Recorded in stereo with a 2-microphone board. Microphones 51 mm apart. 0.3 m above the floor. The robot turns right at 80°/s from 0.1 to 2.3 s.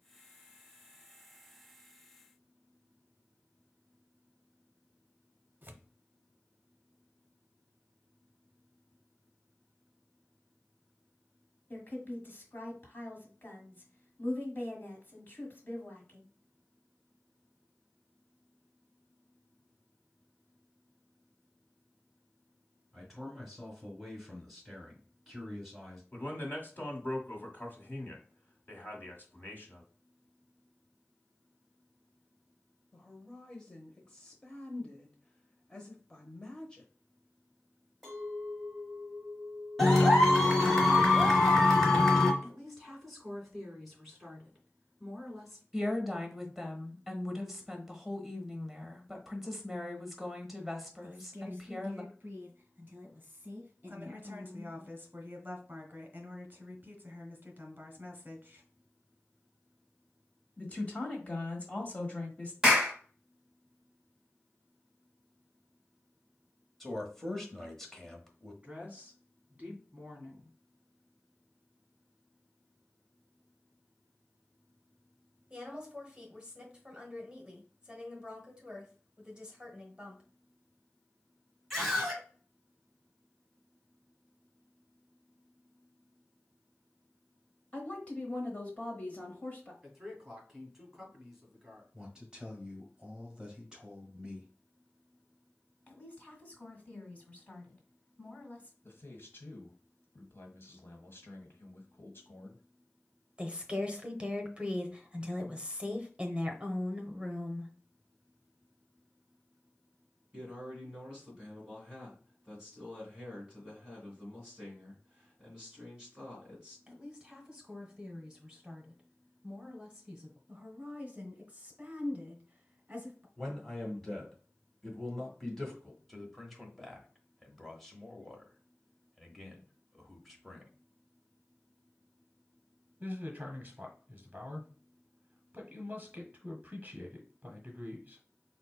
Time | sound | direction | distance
5.6 | tearing paper | 40° right (ahead or behind) | 0.6 m
11.7 | a woman speaking | 45° left (ahead or behind) | 1.7 m
22.9 | a man speaking | 10° right (ahead or behind) | 2.5 m
26.1 | a man speaking | 45° left (ahead or behind) | 1.6 m
32.9 | a woman speaking | 20° left (ahead or behind) | 0.9 m
38.0 | a clink | 5° right (ahead or behind) | 2.5 m
39.8 | a clap | centre (ahead or behind) | 2.5 m
42.4 | a woman speaking | 5° right (ahead or behind) | 2.5 m
45.7 | a woman speaking | centre (ahead or behind) | 1.2 m
51.0 | a woman speaking | 40° right (ahead or behind) | 2 m
53.9 | a woman speaking | 40° right (ahead or behind) | 1.2 m
60.6 | a woman speaking | 30° left (ahead or behind) | 1.6 m
62.6 | a clap | 20° right (ahead or behind) | 1.5 m
66.8 | a man speaking | 5° left (ahead or behind) | 1.1 m
68.6 | a woman speaking | 30° right (ahead or behind) | 2.5 m
75.5 | a woman speaking | 20° right (ahead or behind) | 1.4 m
81.7 | a scream | centre (ahead or behind) | 3 m
87.7 | a woman speaking | 35° left (ahead or behind) | 1.2 m
89.8 | a man speaking | 10° right (ahead or behind) | 2 m
91.9 | a man speaking | 20° right (ahead or behind) | 1.9 m
95.9 | a woman speaking | 30° left (ahead or behind) | 1.6 m
98.8 | a man speaking | 55° left (ahead or behind) | 1.4 m
103.4 | a woman speaking | 20° right (ahead or behind) | 0.9 m
110.3 | a man speaking | 15° right (ahead or behind) | 2 m
116.9 | a woman speaking | 15° right (ahead or behind) | 1.2 m
120.5 | a woman speaking | 30° right (ahead or behind) | 1.2 m
123.4 | a man speaking | 5° left (ahead or behind) | 2.5 m
126.1 | a man speaking | centre (ahead or behind) | 1.0 m
133.0 | a man speaking | 30° right (ahead or behind) | 1.0 m